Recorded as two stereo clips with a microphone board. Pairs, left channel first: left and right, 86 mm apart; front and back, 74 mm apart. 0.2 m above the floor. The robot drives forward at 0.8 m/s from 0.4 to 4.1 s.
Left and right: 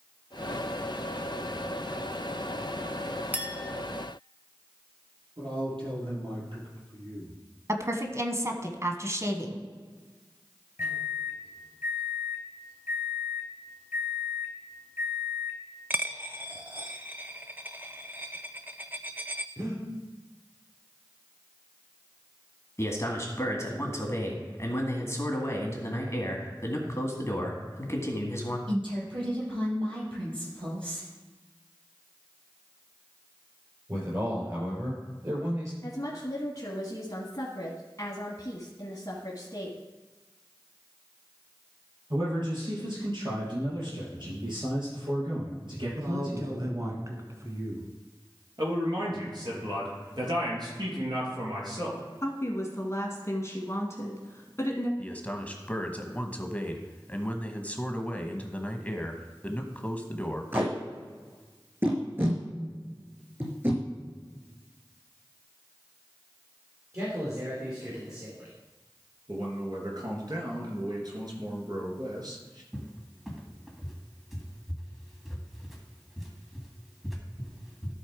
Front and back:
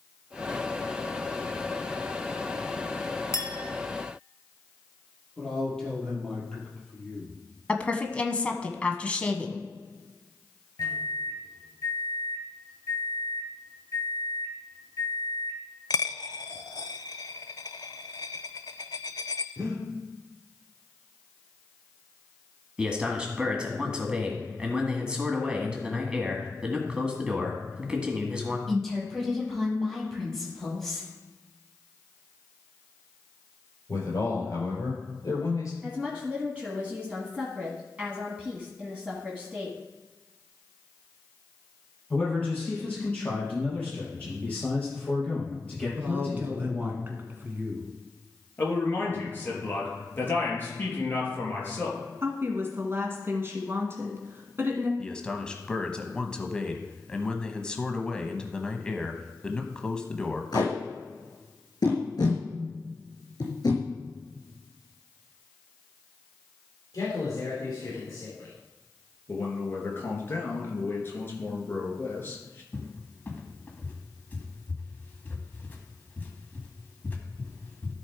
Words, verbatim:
But I'll tell them I cooked for you. A perfect antiseptic after shaving. The astonished birds at once obeyed, and when they had soared away into the night air, the Knook closed the door and continued his walk. Interpreted upon my principles. With it all, however, there was... As much literature was used on suffrage as on peace in the suffrage state. However, Josephus contrived another stratagem besides the foregoing to get I'll tell them why I cooked for you. I will remind you, said Blood, that I am speaking not for myself. Coffee was the last thing she wanted, but it never... The astonished birds at once obeyed, and when they had soared away into the night air, the Knook closed the door. Gentle as Zarathustra to the sickly. But when the weather calms down and the waves once more grow less,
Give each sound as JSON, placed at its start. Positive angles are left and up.
{"t": 3.3, "sound": "a clink", "azimuth_deg": -25, "distance_m": 1.5}
{"t": 5.4, "sound": "a man speaking", "azimuth_deg": -80, "distance_m": 5.0}
{"t": 7.7, "sound": "a woman speaking", "azimuth_deg": -60, "distance_m": 1.2}
{"t": 10.8, "sound": "a microwave", "azimuth_deg": -30, "distance_m": 4.0}
{"t": 15.9, "sound": "a dropped coin", "azimuth_deg": -20, "distance_m": 0.6}
{"t": 19.6, "sound": "breathing", "azimuth_deg": -140, "distance_m": 3.5}
{"t": 22.8, "sound": "a man speaking", "azimuth_deg": 115, "distance_m": 1.9}
{"t": 28.7, "sound": "a woman speaking", "azimuth_deg": -85, "distance_m": 5.0}
{"t": 33.9, "sound": "a man speaking", "azimuth_deg": -40, "distance_m": 5.0}
{"t": 35.8, "sound": "a woman speaking", "azimuth_deg": 115, "distance_m": 1.7}
{"t": 42.1, "sound": "a man speaking", "azimuth_deg": -65, "distance_m": 5.0}
{"t": 46.0, "sound": "a man speaking", "azimuth_deg": -125, "distance_m": 1.7}
{"t": 48.6, "sound": "a man speaking", "azimuth_deg": -60, "distance_m": 4.0}
{"t": 52.2, "sound": "a woman speaking", "azimuth_deg": 135, "distance_m": 2.0}
{"t": 55.0, "sound": "a man speaking", "azimuth_deg": 55, "distance_m": 1.0}
{"t": 60.5, "sound": "tape being pulled", "azimuth_deg": -25, "distance_m": 4.0}
{"t": 66.9, "sound": "a man speaking", "azimuth_deg": -40, "distance_m": 4.5}
{"t": 69.3, "sound": "a man speaking", "azimuth_deg": -55, "distance_m": 3.0}
{"t": 72.7, "sound": "a cupboard door", "azimuth_deg": -5, "distance_m": 1.7}